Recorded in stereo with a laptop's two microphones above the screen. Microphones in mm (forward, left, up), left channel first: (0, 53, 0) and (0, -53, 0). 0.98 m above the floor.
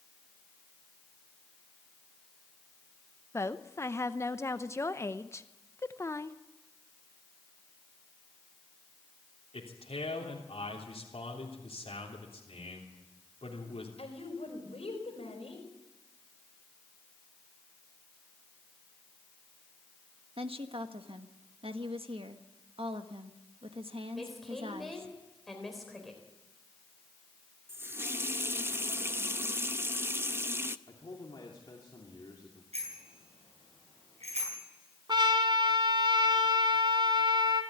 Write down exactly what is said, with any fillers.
Both, I have no doubt, at your age. Goodbye. Its tail and eyes responded to the sound of its name, but it was... And you wouldn't leave them any? Then she thought of him, that he was here, all of him, with his hands, Miss his Katie eyes. And Miss Cricket. I told him I had spent some years at the...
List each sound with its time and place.
3.3 s a woman speaking: 25° left (ahead or behind), 0.7 m
9.5 s a man speaking: 65° left (ahead or behind), 3.5 m
14.0 s a woman speaking: 65° left (ahead or behind), 5 m
20.4 s a woman speaking: 60° right (ahead or behind), 1.4 m
24.1 s a woman speaking: centre (ahead or behind), 3.5 m
27.7 s a running tap: 20° right (ahead or behind), 0.7 m
30.9 s a man speaking: 45° left (ahead or behind), 2.5 m
32.7 s a bicycle bell: 80° right, 9.5 m
35.1 s a trumpet: 45° right (ahead or behind), 1.5 m